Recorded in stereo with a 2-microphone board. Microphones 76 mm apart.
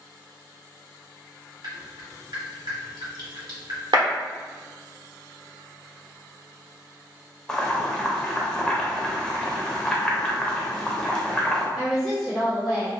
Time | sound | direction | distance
1.6 | dripping | 65° right (ahead or behind) | 1.2 m
3.9 | a clap | 80° right | 1.0 m
7.5 | boiling | 10° left (ahead or behind) | 0.7 m
11.8 | a woman speaking | centre (ahead or behind) | 1.4 m